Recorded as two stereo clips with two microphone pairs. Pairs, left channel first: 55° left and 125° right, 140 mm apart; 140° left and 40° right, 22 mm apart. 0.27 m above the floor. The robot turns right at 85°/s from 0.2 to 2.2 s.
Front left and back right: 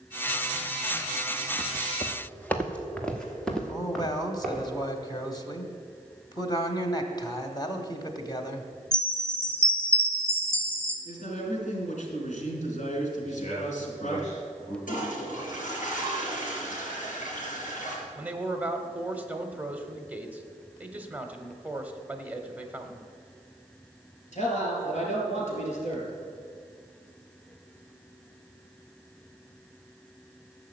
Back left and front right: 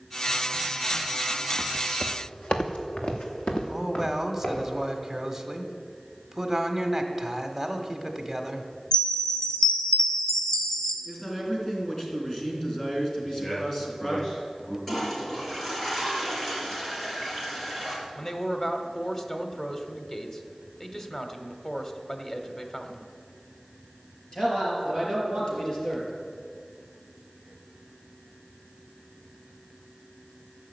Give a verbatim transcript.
Oh, well, said his wife carelessly. Put on your necktie, that'll keep it together. Is not everything which the regime desires to be suppressed suppressed? When they were about four stone throws from the gates, they dismounted in the forest by the edge of a fountain. Tell Al that I don't want to be disturbed.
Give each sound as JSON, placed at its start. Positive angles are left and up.
{"t": 1.6, "sound": "footsteps", "azimuth_deg": 60, "distance_m": 1.1}
{"t": 3.7, "sound": "a man speaking", "azimuth_deg": 25, "distance_m": 1.4}
{"t": 8.9, "sound": "a chime", "azimuth_deg": 165, "distance_m": 1.3}
{"t": 11.1, "sound": "a man speaking", "azimuth_deg": 70, "distance_m": 3.0}
{"t": 13.2, "sound": "a man speaking", "azimuth_deg": 75, "distance_m": 4.5}
{"t": 14.9, "sound": "a toilet flushing", "azimuth_deg": 65, "distance_m": 5.0}
{"t": 18.1, "sound": "a man speaking", "azimuth_deg": 170, "distance_m": 1.2}
{"t": 24.3, "sound": "a man speaking", "azimuth_deg": 85, "distance_m": 4.5}